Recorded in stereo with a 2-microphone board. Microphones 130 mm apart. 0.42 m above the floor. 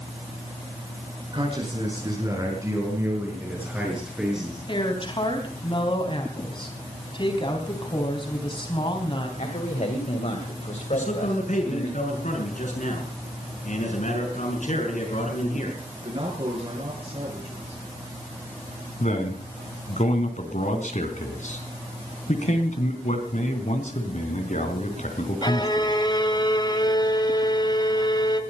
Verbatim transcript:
Consciousness is not ideal merely in its highest phases. Ere tart, mellow apples. Take out the cores with a small knife. After we had eaten a lunch, which was spread slipped on the pavement and fell in front of me just now. And as a matter of common charity, I brought him in here. The knuckles are not savages. Then, going up a broad staircase, we came to what may once have been a gallery of technical chemistry.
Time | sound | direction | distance
1.3 | a man speaking | 40° right (ahead or behind) | 6.5 m
4.7 | a woman speaking | 40° left (ahead or behind) | 3.5 m
9.4 | a man speaking | 60° left (ahead or behind) | 2.5 m
10.9 | a man speaking | 70° left (ahead or behind) | 5.5 m
16.0 | a man speaking | 40° right (ahead or behind) | 6 m
19.0 | a man speaking | 70° left (ahead or behind) | 3 m
25.4 | a violin | 35° left (ahead or behind) | 1.3 m